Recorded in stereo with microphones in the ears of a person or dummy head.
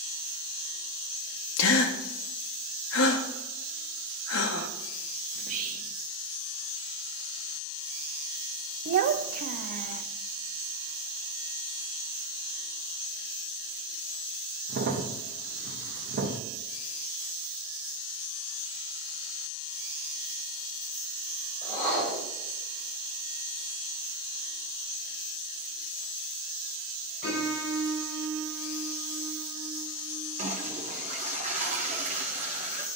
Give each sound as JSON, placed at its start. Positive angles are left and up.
{"t": 1.6, "sound": "a gasp", "side_deg": 70, "distance_m": 0.9}
{"t": 5.3, "sound": "whispering", "side_deg": -45, "distance_m": 1.0}
{"t": 8.8, "sound": "a child speaking", "side_deg": -50, "distance_m": 0.6}
{"t": 14.7, "sound": "a crack", "side_deg": -50, "distance_m": 1.2}
{"t": 21.6, "sound": "a whoosh", "side_deg": 5, "distance_m": 3.5}
{"t": 27.2, "sound": "a piano", "side_deg": 50, "distance_m": 4.5}
{"t": 30.4, "sound": "a toilet flushing", "side_deg": -40, "distance_m": 1.2}